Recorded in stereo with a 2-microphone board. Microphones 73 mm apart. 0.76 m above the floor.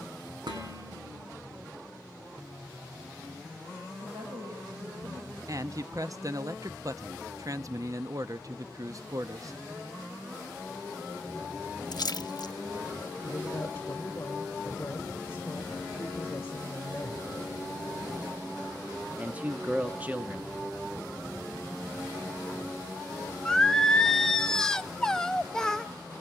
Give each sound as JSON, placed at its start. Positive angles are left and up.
{"t": 0.5, "sound": "dishes clattering", "side_deg": -70, "distance_m": 5.5}
{"t": 4.0, "sound": "a woman speaking", "side_deg": -65, "distance_m": 5.5}
{"t": 5.5, "sound": "a man speaking", "side_deg": -45, "distance_m": 0.7}
{"t": 11.9, "sound": "a splash", "side_deg": 60, "distance_m": 0.7}
{"t": 13.2, "sound": "a woman speaking", "side_deg": 30, "distance_m": 2.5}
{"t": 19.2, "sound": "a man speaking", "side_deg": -20, "distance_m": 1.3}
{"t": 23.4, "sound": "singing", "side_deg": 10, "distance_m": 0.7}